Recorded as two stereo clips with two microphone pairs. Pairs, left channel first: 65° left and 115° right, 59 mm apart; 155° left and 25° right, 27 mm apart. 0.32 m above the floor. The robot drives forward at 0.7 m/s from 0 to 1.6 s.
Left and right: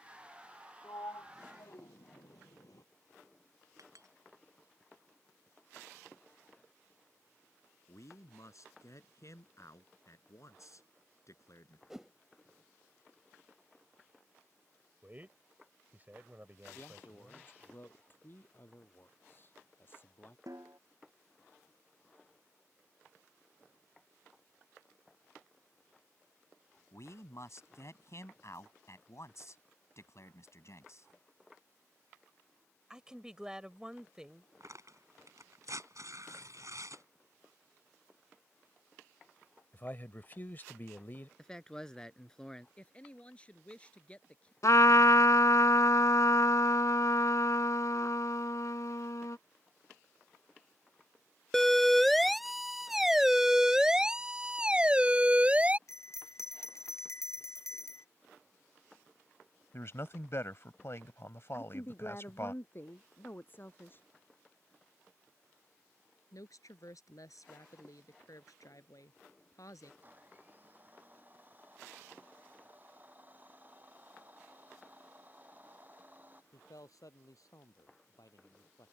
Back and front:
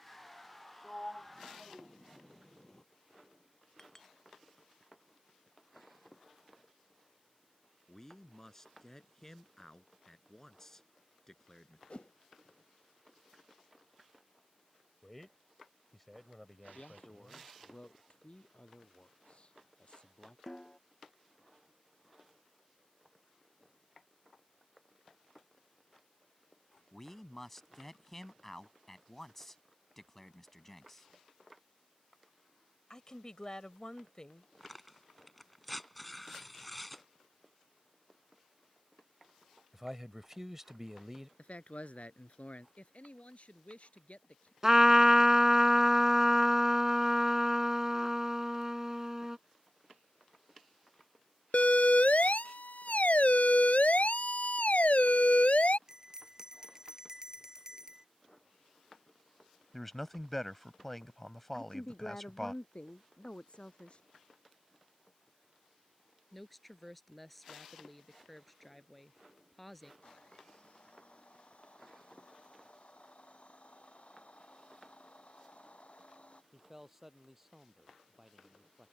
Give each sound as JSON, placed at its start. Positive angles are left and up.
{"t": 0.8, "sound": "a sliding door", "azimuth_deg": 75}
{"t": 3.8, "sound": "a clink", "azimuth_deg": -130}
{"t": 7.9, "sound": "a man speaking", "azimuth_deg": 85}
{"t": 11.9, "sound": "a whoosh", "azimuth_deg": 165}
{"t": 15.0, "sound": "a man speaking", "azimuth_deg": -130}
{"t": 16.8, "sound": "a man speaking", "azimuth_deg": 115}
{"t": 20.5, "sound": "a snare drum", "azimuth_deg": -125}
{"t": 26.9, "sound": "a man speaking", "azimuth_deg": 80}
{"t": 32.9, "sound": "a woman speaking", "azimuth_deg": 180}
{"t": 34.6, "sound": "tearing paper", "azimuth_deg": -120}
{"t": 39.7, "sound": "a man speaking", "azimuth_deg": 40}
{"t": 41.4, "sound": "a man speaking", "azimuth_deg": 140}
{"t": 42.8, "sound": "a man speaking", "azimuth_deg": 130}
{"t": 44.6, "sound": "a trumpet", "azimuth_deg": 45}
{"t": 51.5, "sound": "a siren", "azimuth_deg": 150}
{"t": 55.9, "sound": "a bell", "azimuth_deg": 40}
{"t": 59.7, "sound": "a man speaking", "azimuth_deg": 75}
{"t": 61.5, "sound": "a woman speaking", "azimuth_deg": 115}
{"t": 66.3, "sound": "a woman speaking", "azimuth_deg": 70}
{"t": 70.0, "sound": "a blender", "azimuth_deg": -175}
{"t": 76.5, "sound": "a man speaking", "azimuth_deg": 50}